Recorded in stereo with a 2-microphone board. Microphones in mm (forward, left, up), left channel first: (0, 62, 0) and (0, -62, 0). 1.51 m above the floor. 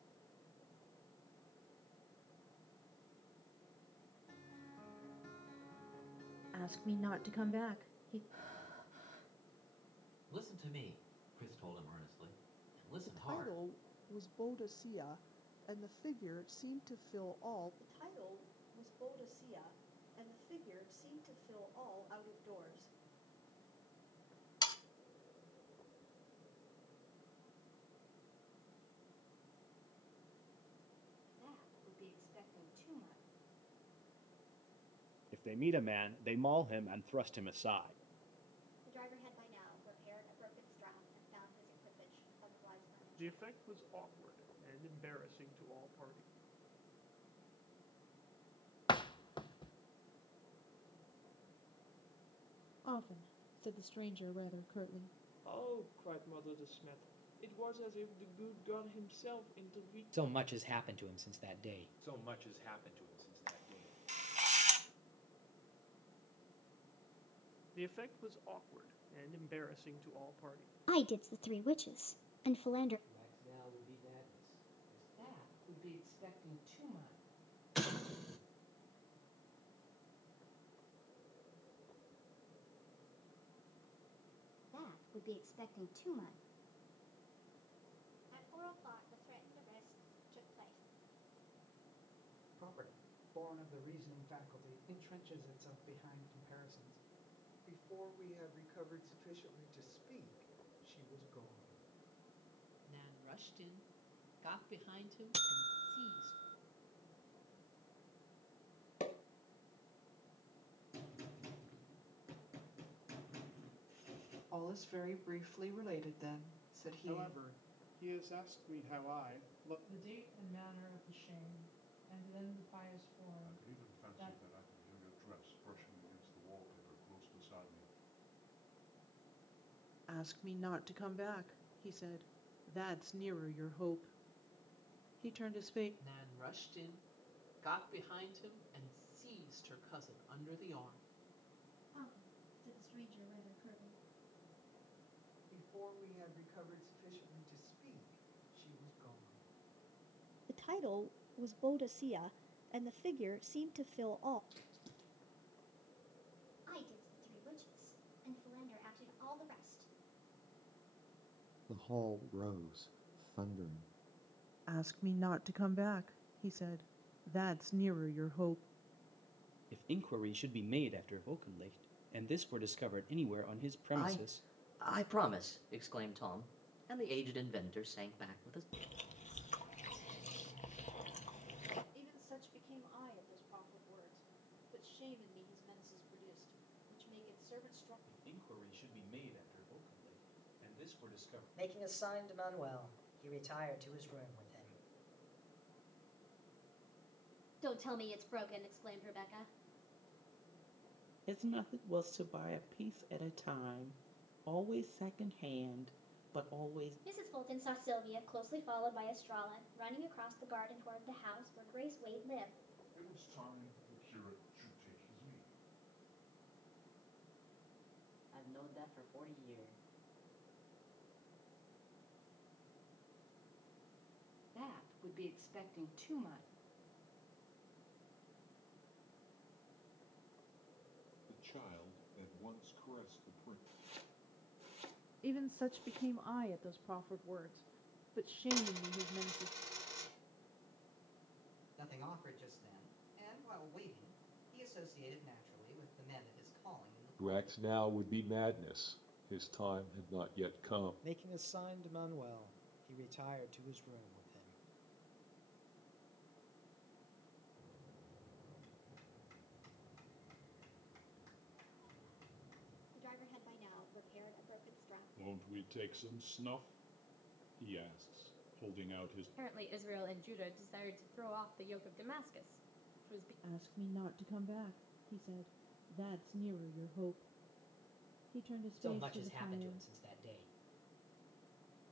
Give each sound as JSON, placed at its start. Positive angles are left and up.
{"t": 4.3, "sound": "a guitar", "side_deg": 5, "distance_m": 3.0}
{"t": 6.5, "sound": "a woman speaking", "side_deg": -10, "distance_m": 1.7}
{"t": 8.3, "sound": "breathing", "side_deg": -80, "distance_m": 3.0}
{"t": 10.3, "sound": "a man speaking", "side_deg": -50, "distance_m": 7.0}
{"t": 13.1, "sound": "a woman speaking", "side_deg": 30, "distance_m": 0.7}
{"t": 17.8, "sound": "a woman speaking", "side_deg": -25, "distance_m": 5.0}
{"t": 24.6, "sound": "sawing", "side_deg": 35, "distance_m": 1.3}
{"t": 31.4, "sound": "a woman speaking", "side_deg": -15, "distance_m": 4.5}
{"t": 35.3, "sound": "a man speaking", "side_deg": -75, "distance_m": 0.6}
{"t": 38.9, "sound": "a woman speaking", "side_deg": -55, "distance_m": 5.0}
{"t": 43.2, "sound": "a man speaking", "side_deg": -15, "distance_m": 1.6}
{"t": 48.9, "sound": "a door slam", "side_deg": 40, "distance_m": 0.6}
{"t": 52.8, "sound": "a woman speaking", "side_deg": 45, "distance_m": 0.9}
{"t": 55.5, "sound": "a woman speaking", "side_deg": 70, "distance_m": 1.8}
{"t": 60.1, "sound": "a man speaking", "side_deg": -85, "distance_m": 1.1}
{"t": 62.0, "sound": "a man speaking", "side_deg": 15, "distance_m": 2.5}
{"t": 63.5, "sound": "a camera shutter", "side_deg": -70, "distance_m": 1.1}
{"t": 67.8, "sound": "a man speaking", "side_deg": 0, "distance_m": 1.0}
{"t": 70.9, "sound": "a woman speaking", "side_deg": 50, "distance_m": 0.5}
{"t": 73.1, "sound": "a man speaking", "side_deg": -50, "distance_m": 6.0}
{"t": 75.2, "sound": "a woman speaking", "side_deg": -50, "distance_m": 6.5}
{"t": 77.8, "sound": "an explosion", "side_deg": 0, "distance_m": 2.5}
{"t": 84.7, "sound": "a woman speaking", "side_deg": 25, "distance_m": 1.8}
{"t": 88.3, "sound": "a woman speaking", "side_deg": -40, "distance_m": 4.5}
{"t": 92.6, "sound": "a man speaking", "side_deg": -45, "distance_m": 4.5}
{"t": 97.7, "sound": "a woman speaking", "side_deg": 0, "distance_m": 4.0}
{"t": 102.9, "sound": "a woman speaking", "side_deg": -70, "distance_m": 1.8}
{"t": 105.3, "sound": "a buzzer", "side_deg": -55, "distance_m": 0.8}
{"t": 109.0, "sound": "a pop", "side_deg": 75, "distance_m": 1.6}
{"t": 110.9, "sound": "a gunshot", "side_deg": -25, "distance_m": 9.5}
{"t": 114.5, "sound": "a woman speaking", "side_deg": -30, "distance_m": 4.5}
{"t": 117.1, "sound": "a man speaking", "side_deg": -85, "distance_m": 2.5}
{"t": 119.9, "sound": "a woman speaking", "side_deg": -55, "distance_m": 8.0}
{"t": 123.4, "sound": "a man speaking", "side_deg": -30, "distance_m": 7.0}
{"t": 130.1, "sound": "a woman speaking", "side_deg": 0, "distance_m": 1.2}
{"t": 136.0, "sound": "a woman speaking", "side_deg": -25, "distance_m": 4.5}
{"t": 141.9, "sound": "a woman speaking", "side_deg": -55, "distance_m": 9.5}
{"t": 145.5, "sound": "a woman speaking", "side_deg": -35, "distance_m": 9.0}
{"t": 150.5, "sound": "a woman speaking", "side_deg": -70, "distance_m": 0.6}
{"t": 154.5, "sound": "a crack", "side_deg": -40, "distance_m": 8.5}
{"t": 156.7, "sound": "a woman speaking", "side_deg": -35, "distance_m": 9.0}
{"t": 161.7, "sound": "a man speaking", "side_deg": -40, "distance_m": 0.8}
{"t": 164.7, "sound": "a woman speaking", "side_deg": -20, "distance_m": 0.6}
{"t": 169.7, "sound": "a man speaking", "side_deg": -70, "distance_m": 0.9}
{"t": 173.9, "sound": "a man speaking", "side_deg": 5, "distance_m": 2.5}
{"t": 178.7, "sound": "chewing", "side_deg": 75, "distance_m": 0.9}
{"t": 181.9, "sound": "a woman speaking", "side_deg": -50, "distance_m": 5.5}
{"t": 188.1, "sound": "a man speaking", "side_deg": -45, "distance_m": 6.0}
{"t": 191.6, "sound": "a man speaking", "side_deg": 0, "distance_m": 4.0}
{"t": 197.6, "sound": "a woman speaking", "side_deg": 10, "distance_m": 3.5}
{"t": 201.3, "sound": "a woman speaking", "side_deg": -60, "distance_m": 1.5}
{"t": 207.1, "sound": "a woman speaking", "side_deg": -45, "distance_m": 4.5}
{"t": 212.9, "sound": "a man speaking", "side_deg": -45, "distance_m": 9.0}
{"t": 218.3, "sound": "a man speaking", "side_deg": -20, "distance_m": 5.0}
{"t": 224.6, "sound": "a woman speaking", "side_deg": -15, "distance_m": 4.5}
{"t": 231.3, "sound": "a man speaking", "side_deg": 60, "distance_m": 1.5}
{"t": 233.7, "sound": "chopping", "side_deg": -55, "distance_m": 2.0}
{"t": 235.2, "sound": "a woman speaking", "side_deg": -10, "distance_m": 0.8}
{"t": 238.5, "sound": "a dropped coin", "side_deg": -25, "distance_m": 2.5}
{"t": 241.8, "sound": "a man speaking", "side_deg": -55, "distance_m": 7.0}
{"t": 247.2, "sound": "a man speaking", "side_deg": -40, "distance_m": 1.3}
{"t": 251.0, "sound": "a man speaking", "side_deg": -65, "distance_m": 0.9}
{"t": 257.6, "sound": "a bell", "side_deg": -25, "distance_m": 7.5}
{"t": 262.9, "sound": "a woman speaking", "side_deg": 55, "distance_m": 2.5}
{"t": 265.2, "sound": "a man speaking", "side_deg": -80, "distance_m": 1.5}
{"t": 269.4, "sound": "a woman speaking", "side_deg": -20, "distance_m": 1.6}
{"t": 273.4, "sound": "a woman speaking", "side_deg": -50, "distance_m": 0.9}
{"t": 278.8, "sound": "a man speaking", "side_deg": -60, "distance_m": 5.5}